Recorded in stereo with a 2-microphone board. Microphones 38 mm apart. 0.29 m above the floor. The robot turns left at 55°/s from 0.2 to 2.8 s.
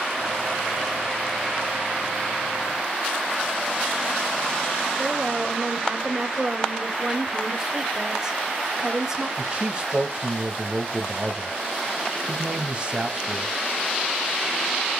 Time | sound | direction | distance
5.0 | a woman speaking | 15° right (ahead or behind) | 1.0 m
9.4 | a man speaking | 30° right (ahead or behind) | 1.6 m